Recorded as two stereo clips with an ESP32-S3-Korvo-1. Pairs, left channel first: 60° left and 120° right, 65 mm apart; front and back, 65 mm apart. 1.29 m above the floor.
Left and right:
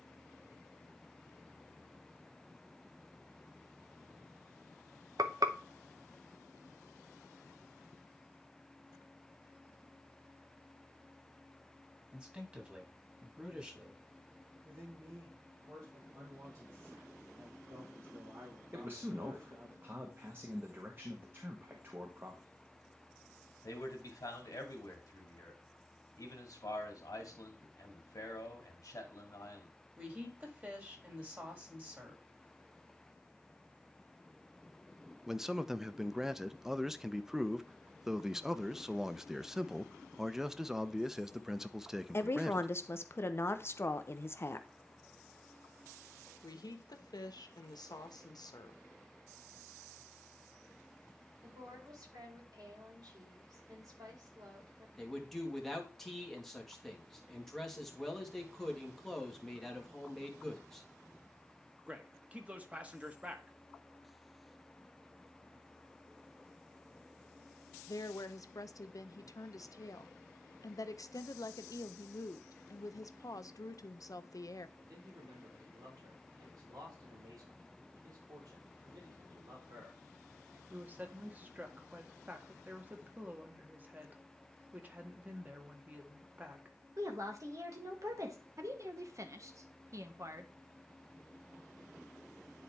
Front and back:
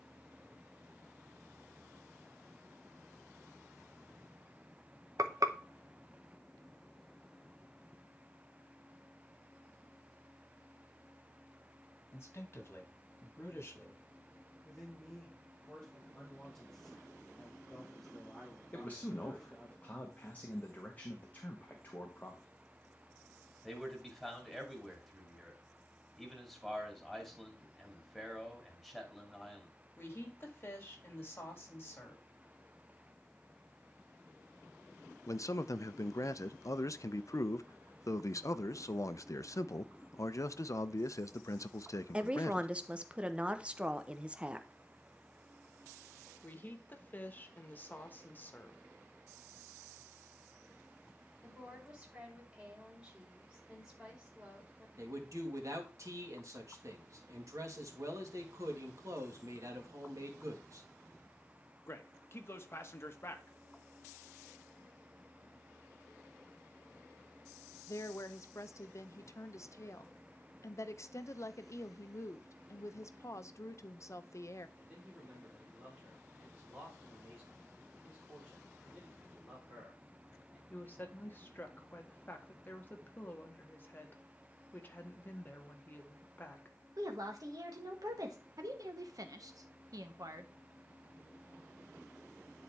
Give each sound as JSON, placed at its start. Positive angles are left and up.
{"t": 5.2, "sound": "frying", "azimuth_deg": -145, "distance_m": 0.9}
{"t": 12.1, "sound": "a man speaking", "azimuth_deg": -50, "distance_m": 2.5}
{"t": 14.7, "sound": "a man speaking", "azimuth_deg": -85, "distance_m": 1.5}
{"t": 18.7, "sound": "a man speaking", "azimuth_deg": -65, "distance_m": 1.2}
{"t": 23.6, "sound": "a man speaking", "azimuth_deg": 90, "distance_m": 2.0}
{"t": 30.0, "sound": "a woman speaking", "azimuth_deg": -55, "distance_m": 2.5}
{"t": 35.3, "sound": "a man speaking", "azimuth_deg": -35, "distance_m": 0.5}
{"t": 42.1, "sound": "a woman speaking", "azimuth_deg": 110, "distance_m": 0.7}
{"t": 46.4, "sound": "a woman speaking", "azimuth_deg": 60, "distance_m": 1.1}
{"t": 51.4, "sound": "a woman speaking", "azimuth_deg": -100, "distance_m": 4.0}
{"t": 55.0, "sound": "a man speaking", "azimuth_deg": 145, "distance_m": 1.8}
{"t": 61.9, "sound": "a man speaking", "azimuth_deg": -50, "distance_m": 1.1}
{"t": 67.9, "sound": "a woman speaking", "azimuth_deg": 35, "distance_m": 0.6}
{"t": 74.8, "sound": "a man speaking", "azimuth_deg": -90, "distance_m": 4.0}
{"t": 80.7, "sound": "a woman speaking", "azimuth_deg": -60, "distance_m": 1.4}
{"t": 87.0, "sound": "a woman speaking", "azimuth_deg": -155, "distance_m": 1.4}
{"t": 88.6, "sound": "a woman speaking", "azimuth_deg": -160, "distance_m": 1.1}